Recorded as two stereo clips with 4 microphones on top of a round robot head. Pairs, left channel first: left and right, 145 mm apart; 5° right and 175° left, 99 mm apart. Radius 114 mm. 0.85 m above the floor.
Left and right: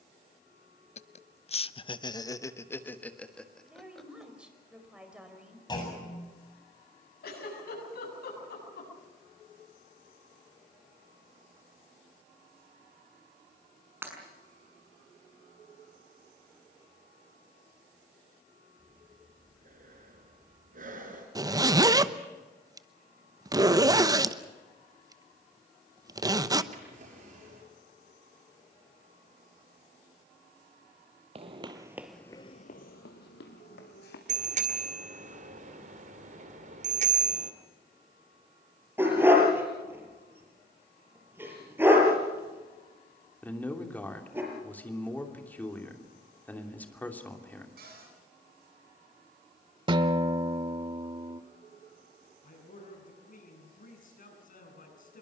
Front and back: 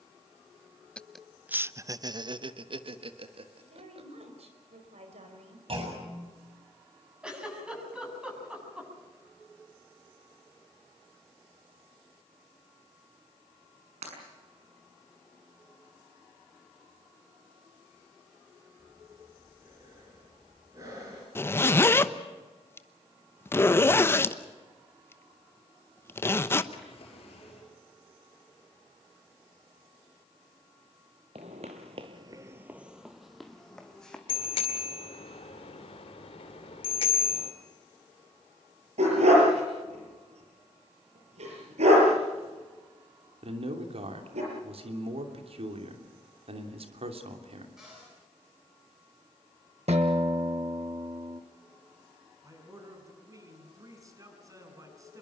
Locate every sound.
1.0 s laughter: 70° left, 0.9 m; by 4.3 s straight behind, 2 m
3.6 s a woman speaking: 175° right, 5 m
5.7 s a clunk: 150° left, 8 m
7.2 s a giggle: 95° left, 8 m
14.0 s breaking glass: 165° right, 6 m
18.8 s breathing: 120° right, 4.5 m
21.4 s a zipper: 50° right, 1.0 m
26.7 s a drawer: 50° right, 7 m
31.4 s footsteps: 135° right, 1.7 m; by 34.2 s 75° left, 3 m
34.3 s a bicycle bell: 45° right, 2 m
39.0 s a dog barking: 165° right, 6 m
43.4 s a man speaking: 170° left, 3 m
47.8 s a cupboard door: 100° right, 9 m
49.9 s a guitar: 140° right, 0.6 m
52.4 s a man speaking: 120° left, 8 m